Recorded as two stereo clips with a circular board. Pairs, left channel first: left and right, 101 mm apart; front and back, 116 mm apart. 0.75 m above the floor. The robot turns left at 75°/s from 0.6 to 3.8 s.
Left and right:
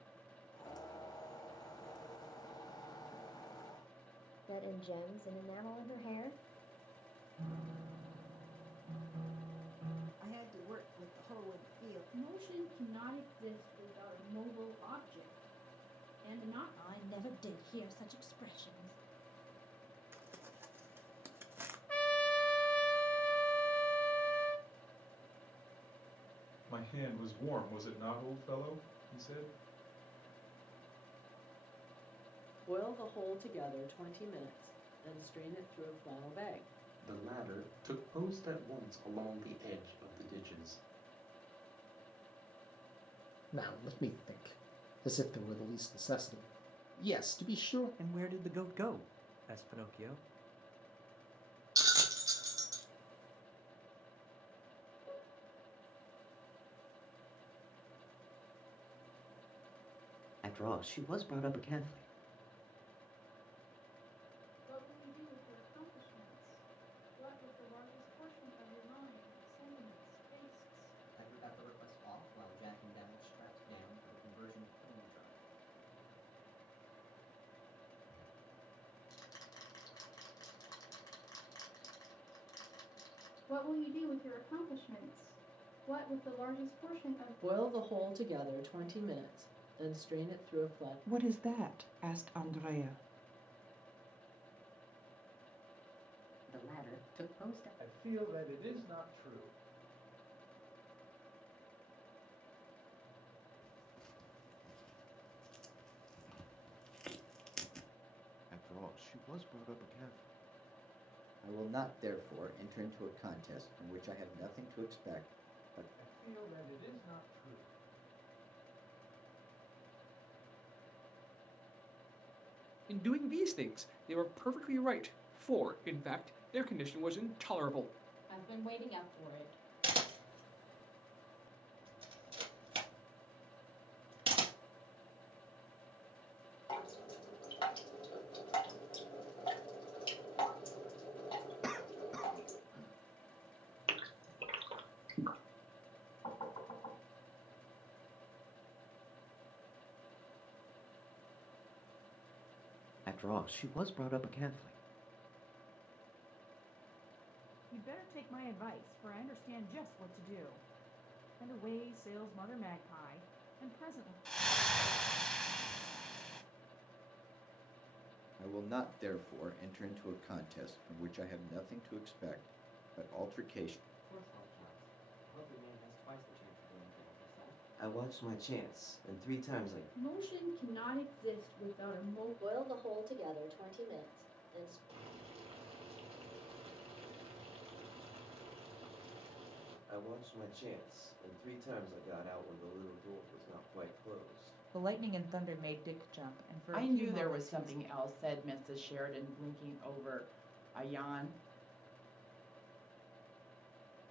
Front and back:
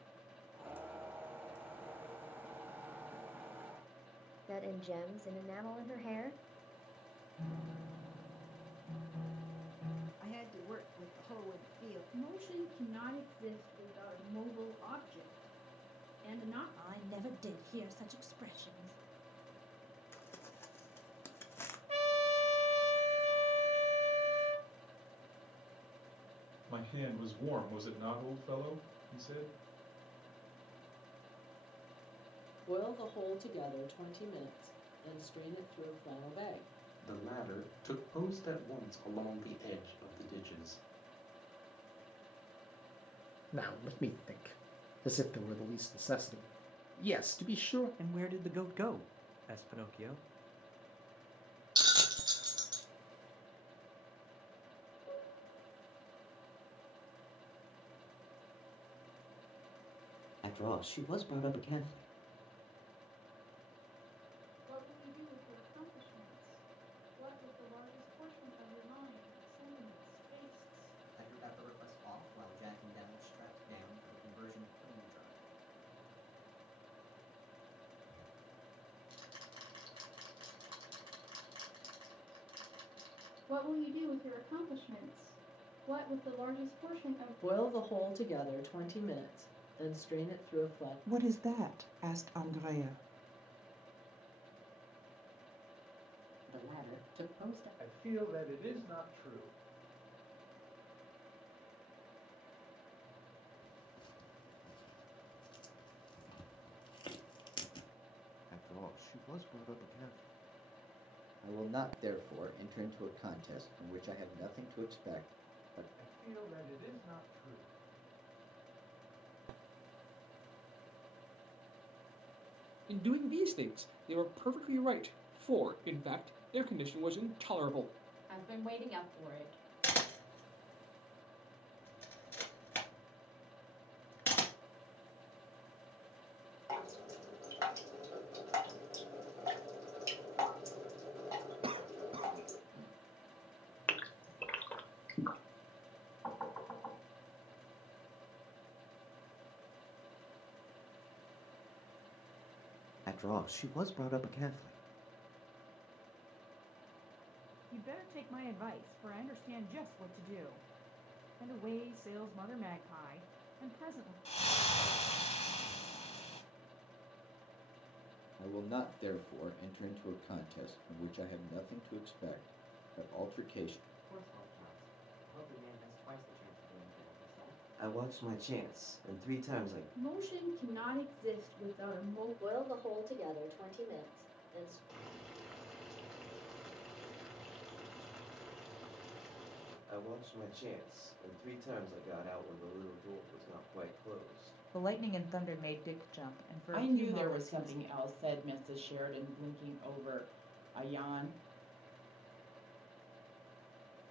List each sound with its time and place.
4.5 s a woman speaking: 90° left, 0.9 m
7.4 s a piano: 95° right, 2 m
10.2 s a woman speaking: 75° right, 0.9 m
12.1 s a woman speaking: 100° right, 1.1 m
16.8 s a woman speaking: 125° left, 0.9 m
20.1 s crumpling: 50° right, 0.7 m
21.9 s a trumpet: 165° left, 1.3 m
26.7 s a man speaking: 135° left, 3 m
32.7 s a woman speaking: 20° left, 1.1 m
37.0 s a man speaking: 55° right, 1.9 m
43.5 s a man speaking: 70° left, 0.7 m
48.0 s a man speaking: 125° right, 0.7 m
51.8 s a bell: 135° right, 1.0 m
55.1 s a piano: 25° left, 1.4 m
60.4 s a man speaking: 15° left, 1.0 m
64.7 s a woman speaking: 140° left, 3 m
71.2 s a man speaking: 120° left, 4 m
78.1 s ticking: 140° left, 2.5 m
83.5 s a woman speaking: 150° left, 1.5 m
87.4 s a woman speaking: 60° right, 1.4 m
91.1 s a woman speaking: 150° right, 0.8 m
96.5 s a man speaking: 165° left, 1.7 m
97.8 s a man speaking: 105° right, 2.0 m
103.6 s tearing paper: 10° left, 1.1 m
108.5 s a man speaking: 10° left, 0.7 m
111.4 s a man speaking: 135° right, 1.0 m
116.0 s a man speaking: 115° left, 3.5 m
122.9 s a man speaking: 175° right, 0.7 m
128.3 s a woman speaking: 100° left, 2.5 m
129.8 s a camera shutter: 70° right, 1.7 m
136.7 s dripping: 120° left, 2.5 m
141.6 s a cough: straight behind, 0.6 m
143.9 s a gasp: 75° right, 1.2 m
146.2 s knocking: 85° left, 3 m
153.1 s a man speaking: 30° left, 0.7 m
157.7 s a woman speaking: 130° left, 0.6 m
164.2 s a splash: 5° left, 1.3 m
168.4 s a man speaking: straight ahead, 1.0 m
173.9 s a man speaking: 120° left, 2.5 m
177.8 s a man speaking: 130° left, 1.5 m
179.9 s a woman speaking: 120° left, 2.5 m
182.4 s a woman speaking: 110° right, 2.5 m
184.9 s boiling: 95° right, 1.7 m
189.9 s a man speaking: 120° right, 2 m
194.7 s a woman speaking: 55° right, 0.9 m
196.7 s a woman speaking: 175° right, 1.3 m